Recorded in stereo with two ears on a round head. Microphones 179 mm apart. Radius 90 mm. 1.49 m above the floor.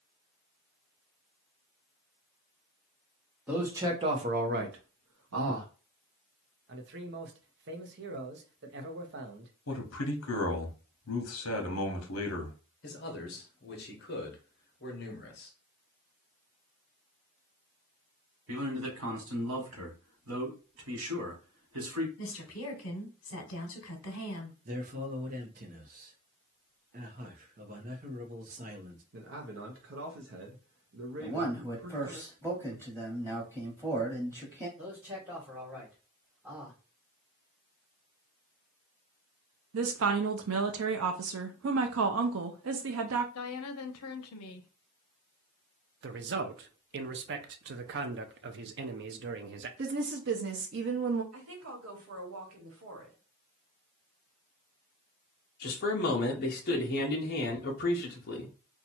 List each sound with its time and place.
3.5 s a man speaking: 10° right (ahead or behind), 1.1 m; by 5.7 s 75° right (ahead or behind), 1.1 m
6.7 s a man speaking: 55° right (ahead or behind), 0.7 m
9.7 s a man speaking: 75° left (ahead or behind), 1.0 m
12.8 s a man speaking: 50° left (ahead or behind), 1.0 m
18.5 s a man speaking: 85° right, 1.5 m
22.2 s a woman speaking: 70° left (ahead or behind), 1.2 m
24.6 s a man speaking: 40° right (ahead or behind), 0.8 m
29.1 s a man speaking: 60° right (ahead or behind), 0.7 m
31.2 s a man speaking: 10° right (ahead or behind), 0.9 m
34.8 s a man speaking: 10° right (ahead or behind), 1.5 m
39.7 s a woman speaking: 75° right (ahead or behind), 0.5 m
43.4 s a woman speaking: 85° left, 0.7 m
46.0 s a man speaking: 55° right (ahead or behind), 0.5 m
49.8 s a woman speaking: 60° right (ahead or behind), 0.6 m
51.3 s a woman speaking: 70° right (ahead or behind), 1.3 m
55.6 s a man speaking: 50° left (ahead or behind), 0.7 m